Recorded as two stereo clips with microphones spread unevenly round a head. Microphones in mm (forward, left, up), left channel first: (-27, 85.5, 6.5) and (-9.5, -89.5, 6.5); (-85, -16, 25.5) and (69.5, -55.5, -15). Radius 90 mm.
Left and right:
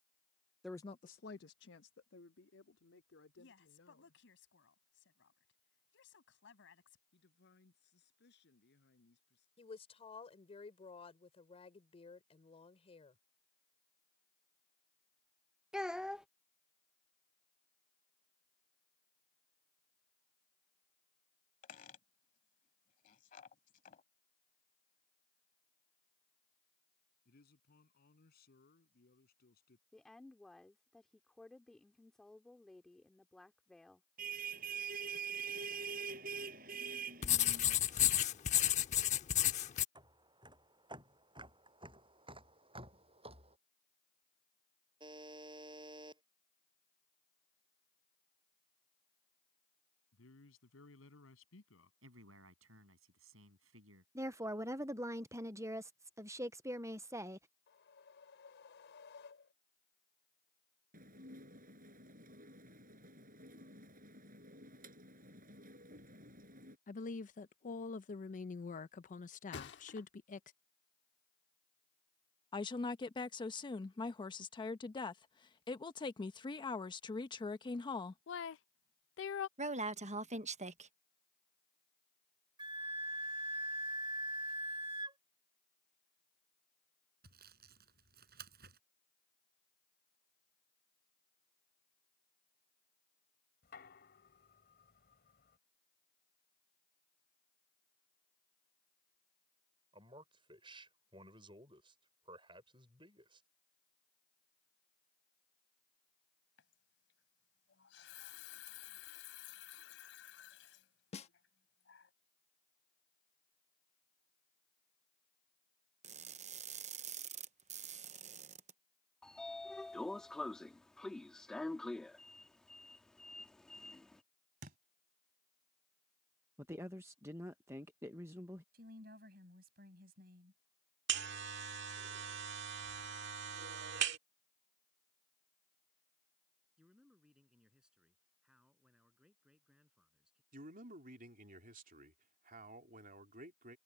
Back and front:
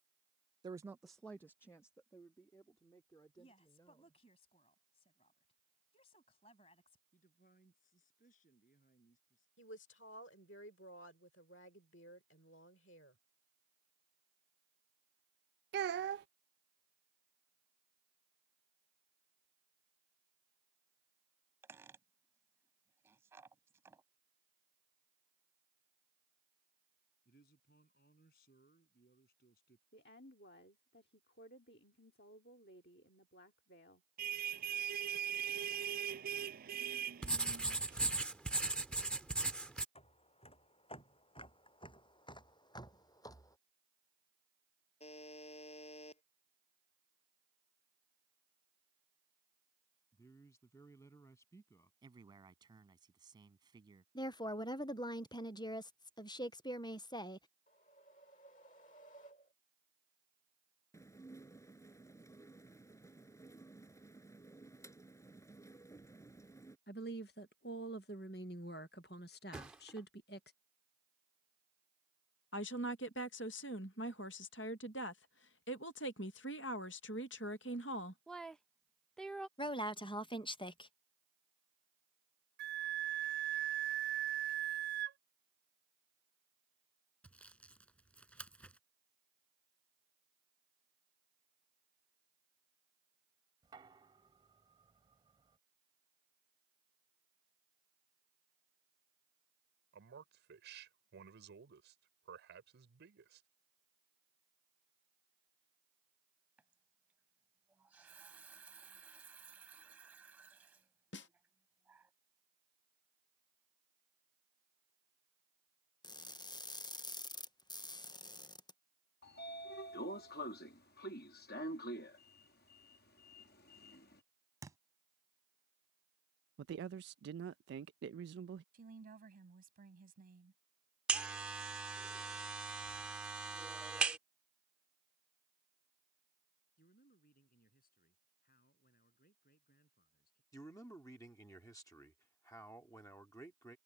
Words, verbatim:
There was not the slightest chance that they would be able to make their identity yes, known. Yes, but look here, Squirrel, said Robert. You're so clever at exp- He divined suspicion behind these pers- He was tall and very broad, with a ragged beard and long hair. It is upon honor, sir, the other still stip. The end was that he courted the inconsolable lady in the black veil. There's the very letter I speak of. Everywhere I turn, I see the same figure. Therefore, whatever the blind panegyrists of Shakespeare may say, I believe that all of the remaining work upon a staff should be ex- I shall not get back so soon. My horse is tired to death. It will take me three hours to reach Hurricane Hall. Why? They're all- Roll out a half inch thick. A marked fish, one of his oldest, perhaps his biggest. Doors closing. Please stand clear. But the others did not think it reasonable. She leaned over him, whispering his name. You remember reading in your history how when our great-great-grandfathers... You remember reading in your history how when our great-great...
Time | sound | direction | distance
0.6 | a woman speaking | straight ahead | ?
3.4 | a woman speaking | 110° left | ?
7.1 | a woman speaking | 120° left | ?
9.6 | a woman speaking | 150° left | ?
15.7 | a child speaking | straight ahead | ?
21.6 | a squeak | 70° left | ?
27.2 | a man speaking | 125° left | ?
29.9 | a woman speaking | straight behind | ?
34.2 | a car horn | 40° right | ?
37.2 | writing | 100° left | ?
40.0 | footsteps | 150° right | ?
45.0 | a buzzer | 150° right | ?
50.1 | a man speaking | 90° left | ?
52.0 | a man speaking | 80° right | ?
54.1 | a woman speaking | 135° right | ?
57.7 | a whoosh | 115° left | ?
60.9 | dishes clattering | 125° right | ?
66.9 | a woman speaking | 130° left | ?
69.5 | a thud | 80° left | ?
72.5 | a woman speaking | 160° left | ?
78.3 | a woman speaking | 75° left | ?
79.6 | a woman speaking | 130° right | ?
82.6 | a flute | 20° right | ?
87.2 | sawing | 115° right | ?
93.6 | knocking | 55° left | ?
99.9 | a man speaking | 20° right | ?
106.6 | a running tap | 70° left | ?
111.1 | a snare drum | 150° left | ?
116.0 | crushing | 125° right | ?
119.2 | a sliding door | straight behind | ?
124.6 | a thud | 90° right | ?
126.6 | a man speaking | 10° right | ?
128.7 | a woman speaking | 45° right | ?
131.1 | a buzzer | 100° right | ?
136.8 | a man speaking | 170° right | ?
140.5 | a man speaking | 125° right | ?